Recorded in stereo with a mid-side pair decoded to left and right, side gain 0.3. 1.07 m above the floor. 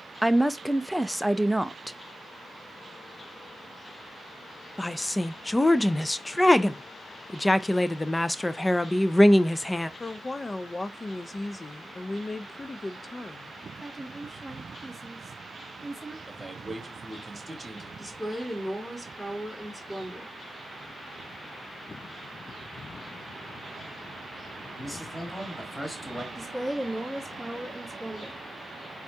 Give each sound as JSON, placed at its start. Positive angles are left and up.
{"t": 0.2, "sound": "a woman speaking", "azimuth_deg": 0, "distance_m": 0.5}
{"t": 4.8, "sound": "a woman speaking", "azimuth_deg": 20, "distance_m": 0.5}
{"t": 10.0, "sound": "a woman speaking", "azimuth_deg": 35, "distance_m": 0.5}
{"t": 13.8, "sound": "a woman speaking", "azimuth_deg": 0, "distance_m": 1.0}
{"t": 16.3, "sound": "a man speaking", "azimuth_deg": -25, "distance_m": 1.9}
{"t": 18.0, "sound": "a woman speaking", "azimuth_deg": 10, "distance_m": 3.0}
{"t": 24.8, "sound": "a man speaking", "azimuth_deg": 10, "distance_m": 3.0}
{"t": 26.4, "sound": "a woman speaking", "azimuth_deg": 0, "distance_m": 2.0}